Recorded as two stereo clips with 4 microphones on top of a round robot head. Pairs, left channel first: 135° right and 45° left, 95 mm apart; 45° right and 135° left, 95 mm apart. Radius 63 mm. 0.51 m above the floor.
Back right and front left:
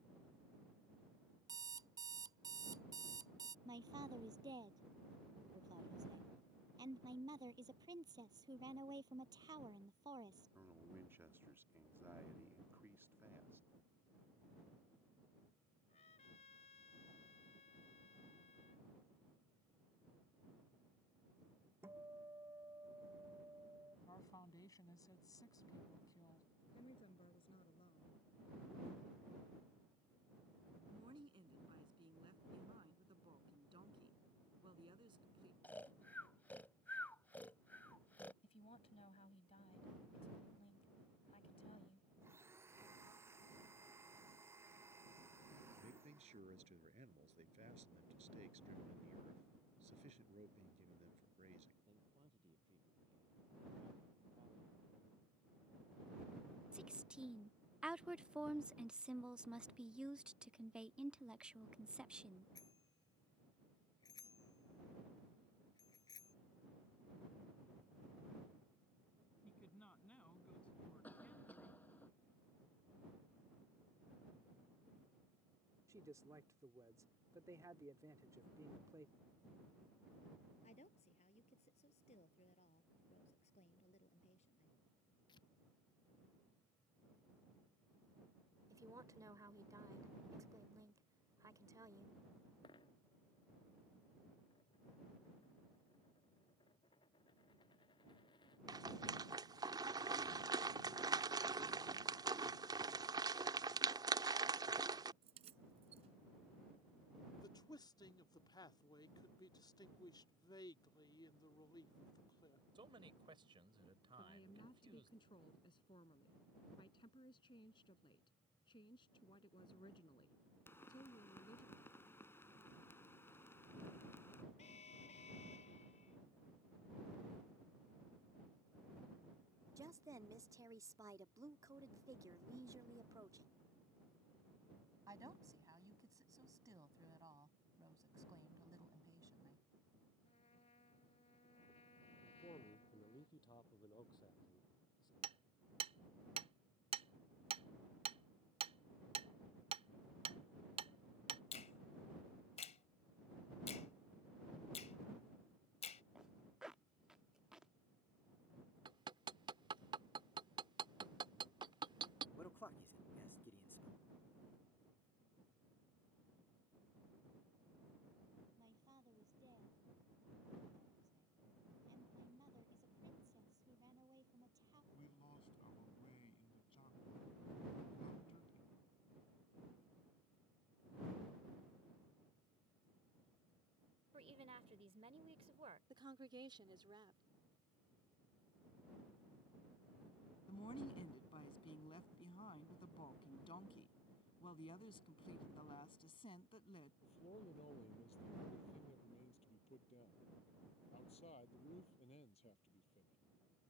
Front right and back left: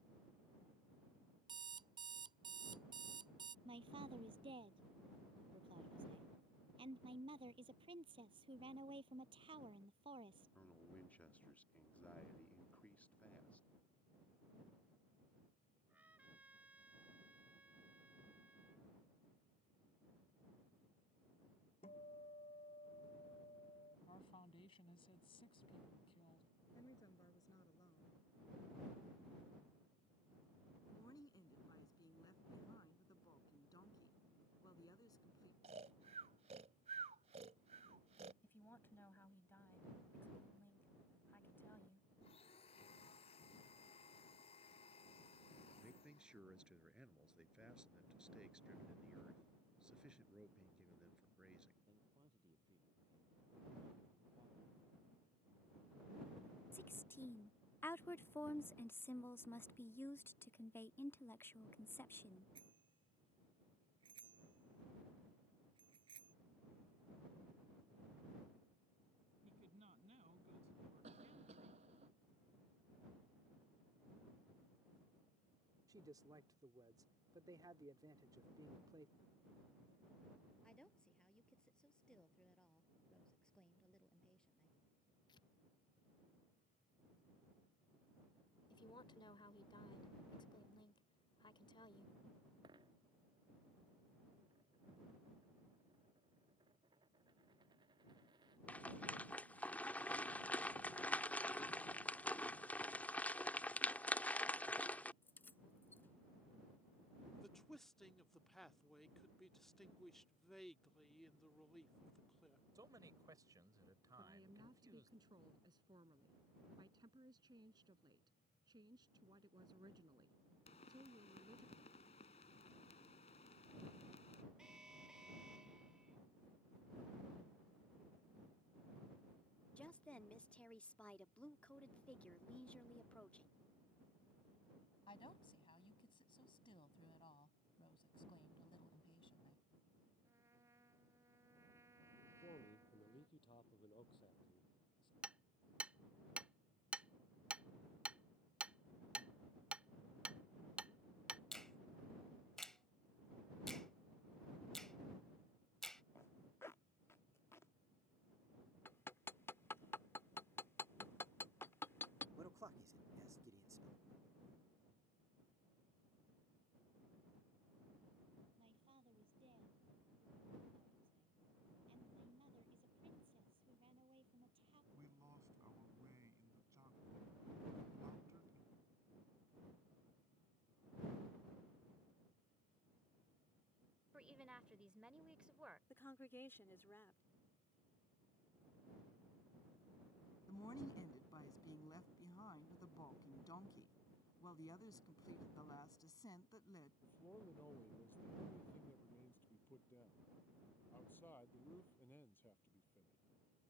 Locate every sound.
1.5 s an alarm clock: 95° left
3.6 s a man speaking: 95° left
10.6 s a man speaking: 15° left
15.9 s a trumpet: 150° right
21.8 s a guitar: 20° right
24.1 s a woman speaking: 80° right
26.7 s a woman speaking: 100° right
30.9 s a woman speaking: 5° left
35.6 s snoring: 150° left
38.4 s a woman speaking: 115° right
42.2 s a blender: 20° right
45.8 s a man speaking: 55° left
51.9 s a man speaking: 85° left
56.7 s a woman speaking: 20° right
62.5 s a bicycle bell: 175° left
69.4 s a woman speaking: 150° left
71.0 s a cough: 150° left
75.9 s a man speaking: 95° left
80.6 s a woman speaking: 130° right
85.3 s tearing paper: 90° right
88.7 s a woman speaking: 10° right
92.6 s a dropped coin: straight behind
98.7 s a rattle: 25° left
105.2 s keys jangling: 25° left
107.4 s a man speaking: 130° right
112.8 s a man speaking: 80° left
114.2 s a woman speaking: 175° right
120.7 s a pop: 65° right
124.6 s an alarm: 140° right
129.8 s a woman speaking: 25° left
135.1 s a woman speaking: 10° right
140.2 s a trumpet: 160° right
142.3 s a man speaking: 85° right
145.2 s hammering: 55° left
151.5 s a finger snap: 130° right
156.2 s a zipper: 30° right
158.8 s hammering: 20° left
162.4 s a man speaking: 170° left
168.6 s a man speaking: 100° left
174.9 s a man speaking: 165° right
184.1 s a woman speaking: 55° left
185.9 s a woman speaking: 20° left
190.5 s a woman speaking: 100° right
197.0 s a man speaking: 115° right